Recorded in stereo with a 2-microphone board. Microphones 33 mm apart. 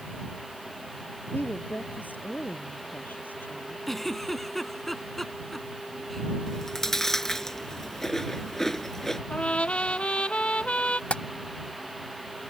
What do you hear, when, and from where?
1.3 s a woman speaking: 75° left (ahead or behind); by 3.8 s 70° left (ahead or behind)
3.9 s a giggle: 5° left (ahead or behind)
6.5 s chewing: 10° left (ahead or behind)
9.3 s a trumpet: 35° left (ahead or behind)
11.1 s tapping: 40° left (ahead or behind)